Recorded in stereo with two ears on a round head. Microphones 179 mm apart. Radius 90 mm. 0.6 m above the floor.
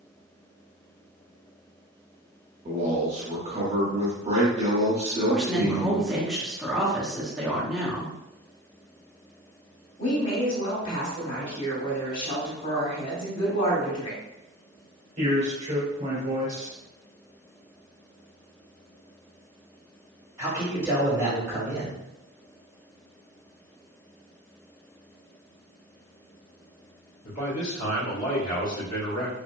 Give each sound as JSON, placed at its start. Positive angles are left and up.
{"t": 2.6, "sound": "a man speaking", "side_deg": -35, "distance_m": 1.0}
{"t": 5.3, "sound": "a woman speaking", "side_deg": -5, "distance_m": 0.7}
{"t": 10.0, "sound": "a woman speaking", "side_deg": 40, "distance_m": 1.4}
{"t": 15.2, "sound": "a man speaking", "side_deg": -35, "distance_m": 1.4}
{"t": 20.4, "sound": "a man speaking", "side_deg": -15, "distance_m": 1.8}
{"t": 27.2, "sound": "a man speaking", "side_deg": 40, "distance_m": 1.5}